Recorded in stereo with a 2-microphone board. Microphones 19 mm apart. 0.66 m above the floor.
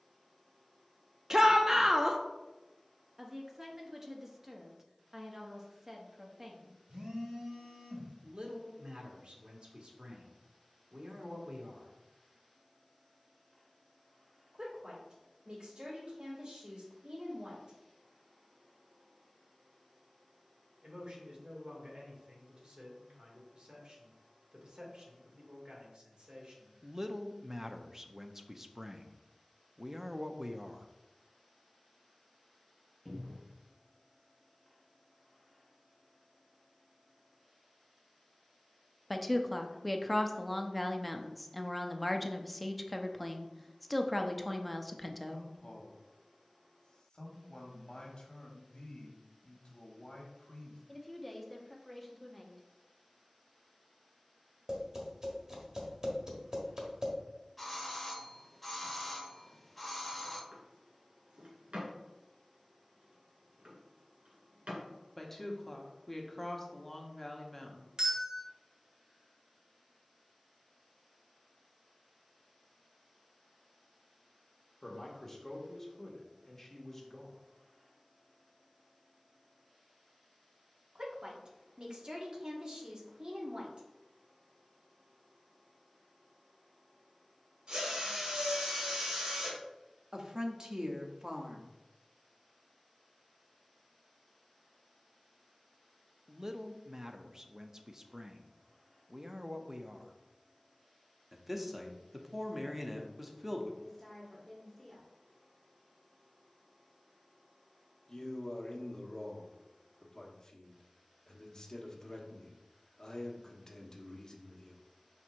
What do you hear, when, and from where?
1.3 s a shout: 25° right (ahead or behind), 0.5 m
3.2 s a woman speaking: 20° right (ahead or behind), 0.9 m
6.9 s a phone buzzing: 65° right (ahead or behind), 3 m
8.2 s a man speaking: 65° right (ahead or behind), 1.5 m
14.5 s a woman speaking: 65° right (ahead or behind), 2.5 m
20.8 s a man speaking: 65° right (ahead or behind), 2 m
26.8 s a man speaking: 20° right (ahead or behind), 0.5 m
33.0 s a cupboard door: 20° right (ahead or behind), 2 m
39.1 s a woman speaking: 5° left (ahead or behind), 0.5 m
45.3 s a man speaking: 55° left (ahead or behind), 1.4 m
50.9 s a woman speaking: 5° left (ahead or behind), 0.9 m
54.7 s tapping: 35° right (ahead or behind), 1.5 m
57.6 s a doorbell: 10° left (ahead or behind), 1.3 m
60.5 s a drawer: 65° right (ahead or behind), 2.0 m
65.2 s a woman speaking: 15° left (ahead or behind), 0.9 m
68.0 s a bell: 40° right (ahead or behind), 1.8 m
74.8 s a man speaking: 15° left (ahead or behind), 1.2 m
81.0 s a woman speaking: 45° right (ahead or behind), 1.5 m
87.7 s a drill: 55° right (ahead or behind), 2.5 m
90.1 s a woman speaking: 40° right (ahead or behind), 0.9 m
96.3 s a man speaking: 25° right (ahead or behind), 0.6 m
101.3 s a man speaking: 10° right (ahead or behind), 0.8 m
103.8 s a woman speaking: 20° left (ahead or behind), 1.9 m
108.1 s a man speaking: 40° left (ahead or behind), 1.2 m